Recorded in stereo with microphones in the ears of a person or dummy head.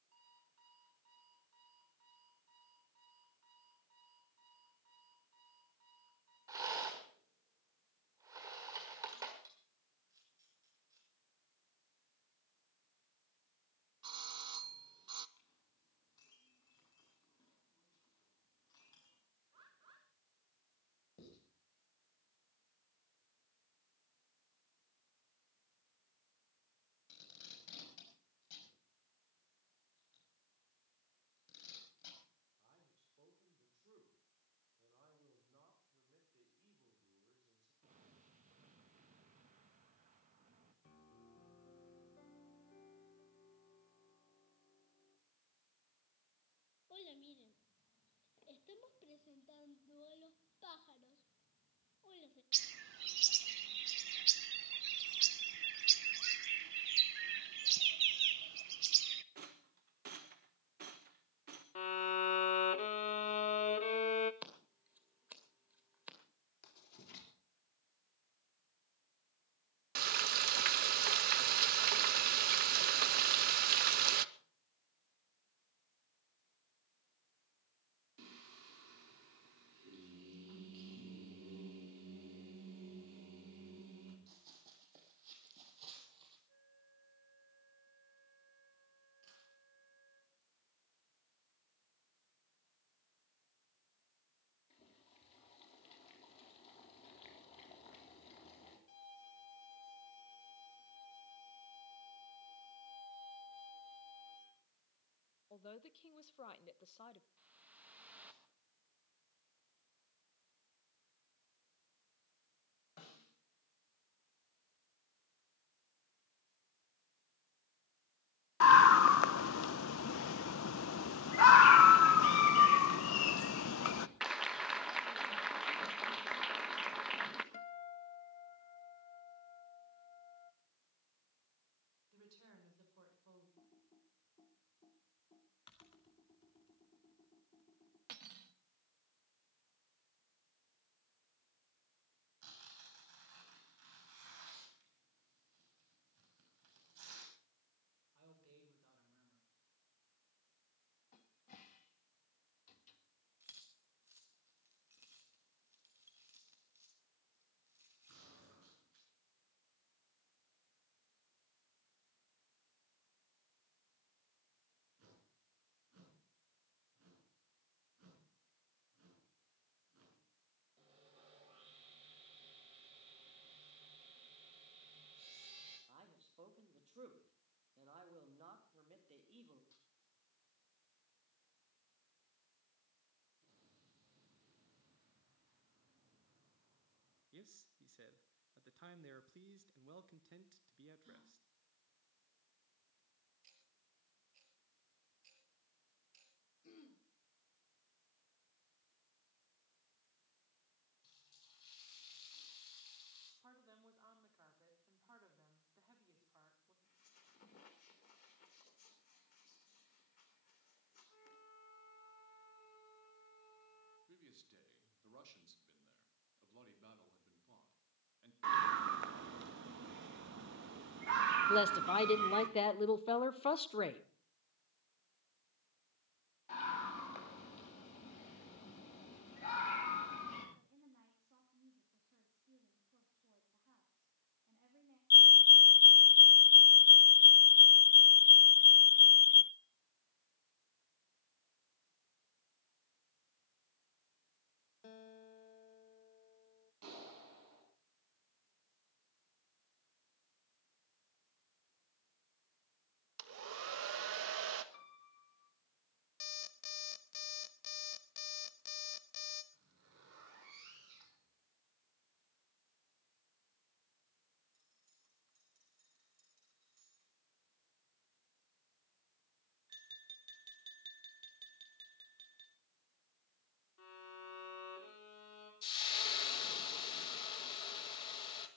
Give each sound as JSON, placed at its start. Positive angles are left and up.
{"t": 0.1, "sound": "an alarm clock", "side_deg": -85, "distance_m": 9.0}
{"t": 6.5, "sound": "a rattle", "side_deg": -15, "distance_m": 1.4}
{"t": 10.1, "sound": "a camera shutter", "side_deg": -20, "distance_m": 7.5}
{"t": 14.0, "sound": "a doorbell", "side_deg": -25, "distance_m": 0.6}
{"t": 15.4, "sound": "a clink", "side_deg": 20, "distance_m": 7.0}
{"t": 19.5, "sound": "a bird", "side_deg": -30, "distance_m": 4.0}
{"t": 21.2, "sound": "writing", "side_deg": 55, "distance_m": 7.0}
{"t": 27.1, "sound": "tape being pulled", "side_deg": 65, "distance_m": 6.0}
{"t": 32.6, "sound": "a man speaking", "side_deg": -55, "distance_m": 4.5}
{"t": 37.8, "sound": "an explosion", "side_deg": -40, "distance_m": 1.6}
{"t": 40.8, "sound": "a piano", "side_deg": 45, "distance_m": 1.9}
{"t": 46.9, "sound": "a child speaking", "side_deg": 35, "distance_m": 1.1}
{"t": 52.5, "sound": "a bird", "side_deg": -65, "distance_m": 0.7}
{"t": 59.4, "sound": "a rattle", "side_deg": -50, "distance_m": 1.3}
{"t": 61.8, "sound": "a violin", "side_deg": 40, "distance_m": 0.6}
{"t": 64.4, "sound": "scissors", "side_deg": -10, "distance_m": 2.0}
{"t": 66.6, "sound": "writing", "side_deg": 55, "distance_m": 4.0}
{"t": 70.0, "sound": "frying", "side_deg": -45, "distance_m": 0.6}
{"t": 78.2, "sound": "singing", "side_deg": -75, "distance_m": 4.0}
{"t": 84.3, "sound": "running footsteps", "side_deg": -50, "distance_m": 3.0}
{"t": 86.5, "sound": "a flute", "side_deg": -85, "distance_m": 3.0}
{"t": 89.2, "sound": "a dropped coin", "side_deg": -70, "distance_m": 6.0}
{"t": 94.7, "sound": "boiling", "side_deg": 35, "distance_m": 4.0}
{"t": 98.9, "sound": "a violin", "side_deg": 80, "distance_m": 7.5}
{"t": 105.5, "sound": "a man speaking", "side_deg": 30, "distance_m": 0.8}
{"t": 107.4, "sound": "a whoosh", "side_deg": -5, "distance_m": 1.2}
{"t": 113.0, "sound": "a snare drum", "side_deg": 45, "distance_m": 5.5}
{"t": 118.6, "sound": "a scream", "side_deg": 75, "distance_m": 1.0}
{"t": 124.2, "sound": "a clap", "side_deg": 0, "distance_m": 0.9}
{"t": 127.5, "sound": "a guitar", "side_deg": 40, "distance_m": 0.7}
{"t": 132.1, "sound": "a woman speaking", "side_deg": -85, "distance_m": 6.0}
{"t": 133.6, "sound": "typing on a keyboard", "side_deg": 30, "distance_m": 2.0}
{"t": 138.1, "sound": "cutlery clinking", "side_deg": -50, "distance_m": 1.1}
{"t": 142.4, "sound": "tearing paper", "side_deg": -80, "distance_m": 6.0}
{"t": 148.2, "sound": "a man speaking", "side_deg": -80, "distance_m": 6.5}
{"t": 151.1, "sound": "a cupboard door", "side_deg": 40, "distance_m": 1.8}
{"t": 153.4, "sound": "keys jangling", "side_deg": -10, "distance_m": 1.6}
{"t": 158.1, "sound": "a gunshot", "side_deg": -70, "distance_m": 7.5}
{"t": 165.0, "sound": "a whoosh", "side_deg": -80, "distance_m": 7.0}
{"t": 170.8, "sound": "sawing", "side_deg": -35, "distance_m": 5.5}
{"t": 175.9, "sound": "a man speaking", "side_deg": -35, "distance_m": 3.0}
{"t": 179.7, "sound": "a snare drum", "side_deg": 15, "distance_m": 7.0}
{"t": 183.4, "sound": "an explosion", "side_deg": -45, "distance_m": 9.0}
{"t": 187.3, "sound": "a man speaking", "side_deg": -50, "distance_m": 0.7}
{"t": 191.0, "sound": "a gasp", "side_deg": -35, "distance_m": 8.5}
{"t": 193.4, "sound": "ticking", "side_deg": -40, "distance_m": 5.0}
{"t": 196.6, "sound": "throat clearing", "side_deg": 45, "distance_m": 2.5}
{"t": 201.0, "sound": "a running tap", "side_deg": 30, "distance_m": 6.0}
{"t": 203.4, "sound": "a woman speaking", "side_deg": -20, "distance_m": 3.5}
{"t": 206.8, "sound": "a squeak", "side_deg": 50, "distance_m": 3.0}
{"t": 211.1, "sound": "a flute", "side_deg": 75, "distance_m": 9.0}
{"t": 214.1, "sound": "a man speaking", "side_deg": -65, "distance_m": 3.0}
{"t": 218.4, "sound": "a scream", "side_deg": -60, "distance_m": 1.8}
{"t": 221.5, "sound": "a woman speaking", "side_deg": 30, "distance_m": 0.9}
{"t": 226.5, "sound": "a scream", "side_deg": 40, "distance_m": 9.0}
{"t": 230.6, "sound": "a woman speaking", "side_deg": -50, "distance_m": 2.5}
{"t": 235.1, "sound": "a fire alarm", "side_deg": 15, "distance_m": 0.7}
{"t": 244.8, "sound": "a guitar", "side_deg": 40, "distance_m": 0.5}
{"t": 246.8, "sound": "a clap", "side_deg": -80, "distance_m": 9.5}
{"t": 253.2, "sound": "a hair dryer", "side_deg": -75, "distance_m": 1.2}
{"t": 254.7, "sound": "a piano", "side_deg": 65, "distance_m": 3.0}
{"t": 256.2, "sound": "an alarm clock", "side_deg": 50, "distance_m": 1.0}
{"t": 259.5, "sound": "a zipper", "side_deg": -65, "distance_m": 5.5}
{"t": 264.5, "sound": "cutlery clinking", "side_deg": -40, "distance_m": 4.0}
{"t": 269.7, "sound": "tapping", "side_deg": -20, "distance_m": 1.8}
{"t": 273.8, "sound": "a violin", "side_deg": 85, "distance_m": 3.5}
{"t": 275.6, "sound": "frying", "side_deg": 25, "distance_m": 1.6}